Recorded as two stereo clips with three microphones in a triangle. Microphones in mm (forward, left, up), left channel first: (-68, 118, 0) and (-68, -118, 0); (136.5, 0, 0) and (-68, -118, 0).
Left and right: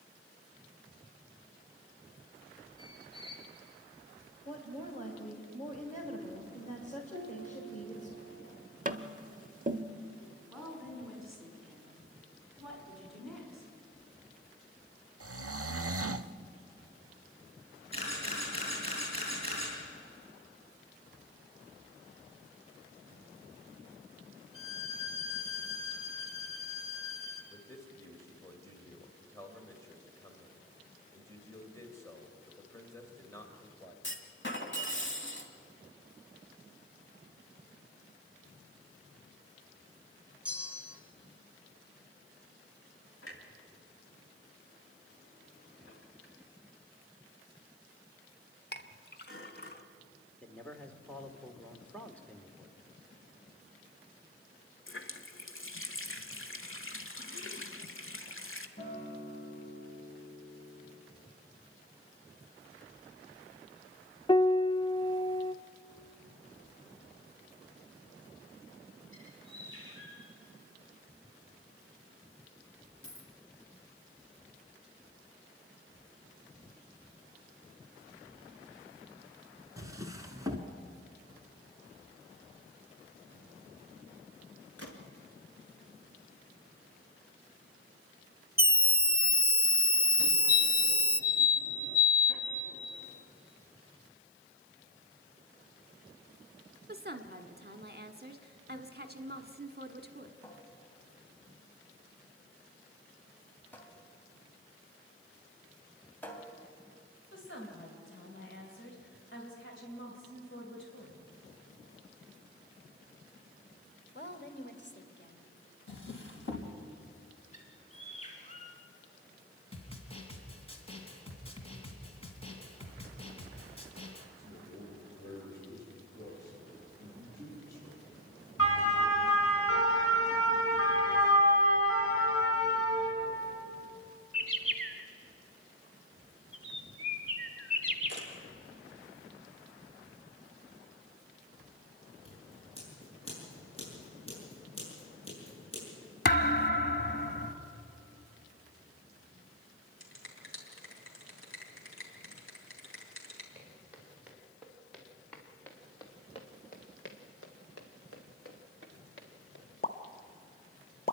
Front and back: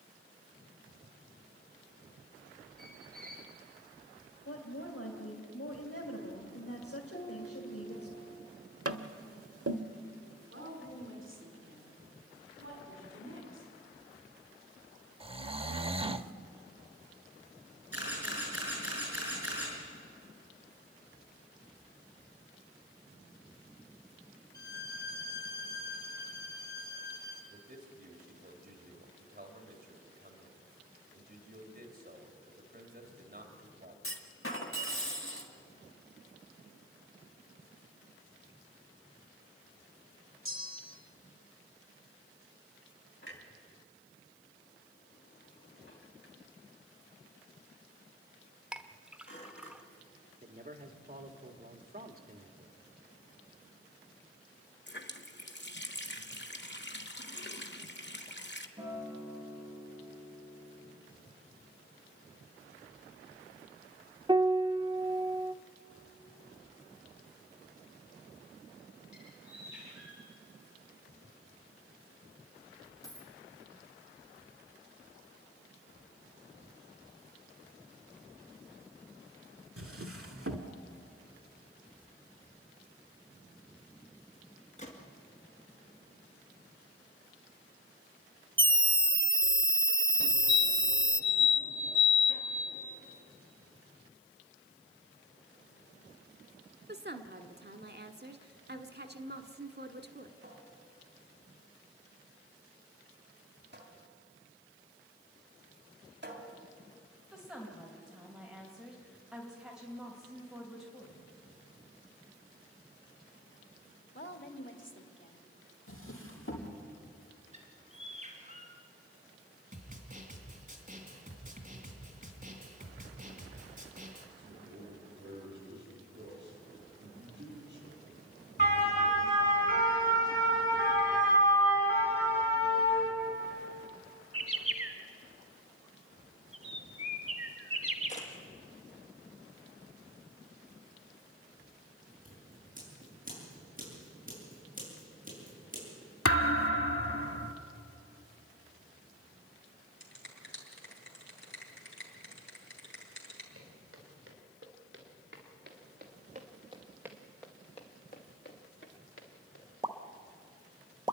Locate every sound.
2.8 s a squeak: 160° left, 6 m
4.5 s a woman speaking: 40° left, 2.5 m
7.1 s a piano: 95° left, 4.5 m
8.8 s tapping: 145° right, 1.0 m
10.5 s a woman speaking: straight behind, 6.5 m
15.2 s snoring: 80° right, 0.5 m
17.9 s a camera shutter: 155° right, 8 m
24.5 s a violin: 105° left, 2.5 m
27.5 s a man speaking: 165° left, 2.5 m
34.0 s a clunk: 55° left, 2 m
40.5 s a bell: 175° right, 1.2 m
43.2 s a clunk: 65° left, 2.5 m
48.7 s a clink: 125° left, 0.9 m
50.4 s a man speaking: 175° left, 1.5 m
54.9 s a running tap: 65° left, 1.1 m
58.8 s a guitar: 140° left, 7.5 m
64.3 s a piano: 155° left, 0.7 m
69.1 s a bird: 125° left, 10 m
73.0 s a dropped coin: 105° left, 4.5 m
79.8 s a drawer: 165° right, 1.5 m
84.8 s a gunshot: 90° left, 2 m
88.6 s a scream: 150° right, 0.6 m
90.2 s a fire alarm: 80° left, 4 m
96.9 s a woman speaking: 120° right, 1.4 m
100.4 s a cupboard door: 170° left, 2.5 m
107.3 s a woman speaking: 125° left, 3 m
114.2 s a woman speaking: 55° left, 1.8 m
115.9 s a drawer: 60° left, 4 m
117.5 s a bird: 150° left, 3.5 m
119.7 s a snare drum: 155° left, 2.5 m
124.4 s a man speaking: 165° left, 8.5 m
128.6 s a siren: 75° left, 6 m; by 133.1 s 100° left, 5.5 m
134.3 s a bird: 145° right, 2 m
138.1 s a camera shutter: 90° left, 4 m
142.2 s scissors: 155° left, 7.5 m
146.2 s a thud: 45° left, 1.1 m
150.0 s a finger snap: 65° left, 3.5 m
153.6 s footsteps: 170° right, 6 m; by 159.7 s 50° left, 4 m
159.8 s a pop: 140° left, 1.1 m